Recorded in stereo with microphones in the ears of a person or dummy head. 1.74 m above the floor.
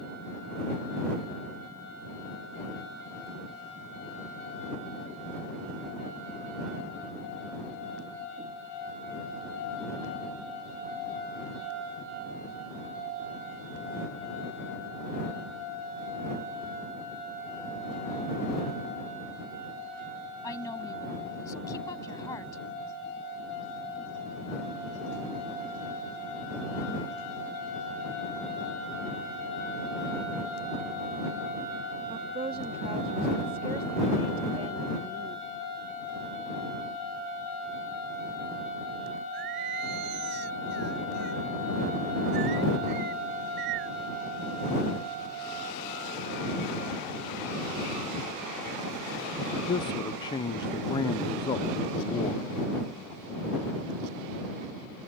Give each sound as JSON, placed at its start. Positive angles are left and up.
{"t": 20.4, "sound": "a woman speaking", "side_deg": 20}
{"t": 32.1, "sound": "a woman speaking", "side_deg": -35}
{"t": 39.3, "sound": "singing", "side_deg": -55}
{"t": 49.7, "sound": "a man speaking", "side_deg": 25}